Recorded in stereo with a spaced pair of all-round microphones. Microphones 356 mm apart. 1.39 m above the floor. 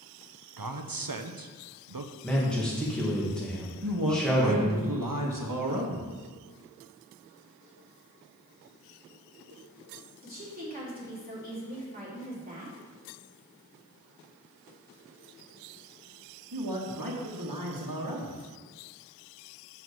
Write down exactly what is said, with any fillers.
God sent the... Men gesticulated to him, what shouting, the lives of our own. Did she think I was to be so easily frightened as that? You want right to the lives of our own.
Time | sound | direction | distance
0.6 | a man speaking | 70° right (ahead or behind) | 0.7 m
2.2 | a man speaking | centre (ahead or behind) | 1.9 m
3.8 | a man speaking | 65° right (ahead or behind) | 1.3 m
10.2 | a woman speaking | 25° right (ahead or behind) | 3 m
16.5 | a man speaking | 65° right (ahead or behind) | 1.3 m